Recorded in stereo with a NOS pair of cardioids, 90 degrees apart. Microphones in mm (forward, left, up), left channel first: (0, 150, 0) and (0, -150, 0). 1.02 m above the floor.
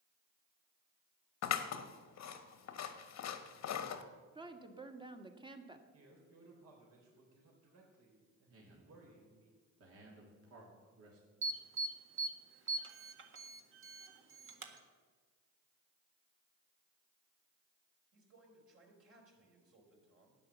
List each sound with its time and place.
1.4 s scissors: 65° left, 1.2 m
4.3 s a woman speaking: 15° right, 1.7 m
5.9 s a man speaking: 60° right, 4 m
8.5 s a man speaking: 55° right, 3 m
11.4 s an alarm: 45° right, 1.7 m
18.1 s a man speaking: 45° right, 5 m